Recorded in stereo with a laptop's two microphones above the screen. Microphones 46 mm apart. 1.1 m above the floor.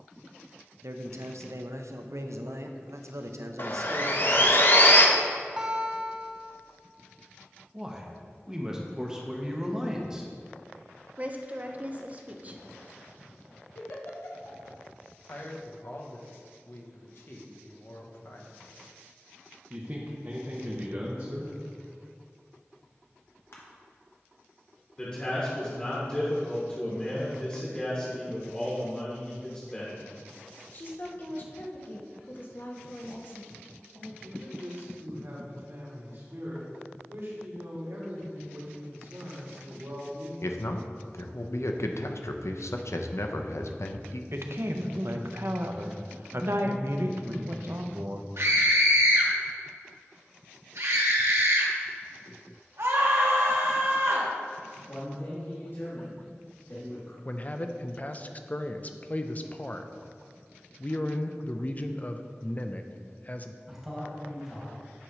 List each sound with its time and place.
0.8 s a man speaking: 80° right, 0.6 m
3.6 s sawing: 45° left (ahead or behind), 0.5 m
5.6 s a guitar: 20° right (ahead or behind), 1.0 m
7.7 s a man speaking: 10° right (ahead or behind), 1.0 m
11.2 s a woman speaking: 30° right (ahead or behind), 0.7 m
13.8 s a giggle: 80° left, 1.3 m
15.3 s a man speaking: 55° left (ahead or behind), 1.0 m
19.7 s a man speaking: 45° right (ahead or behind), 1.2 m
23.5 s crushing: 65° left (ahead or behind), 1.4 m
25.0 s a man speaking: 20° left (ahead or behind), 1.0 m
30.7 s a woman speaking: 50° left (ahead or behind), 1.4 m
34.2 s a man speaking: 55° right (ahead or behind), 2 m
40.4 s a man speaking: 75° left (ahead or behind), 0.5 m
44.3 s a woman speaking: 60° right (ahead or behind), 0.5 m
48.4 s a scream: 65° right (ahead or behind), 1.6 m
54.9 s a man speaking: 55° left (ahead or behind), 2.5 m
57.2 s a man speaking: 35° left (ahead or behind), 0.5 m
63.7 s a man speaking: 10° right (ahead or behind), 1.2 m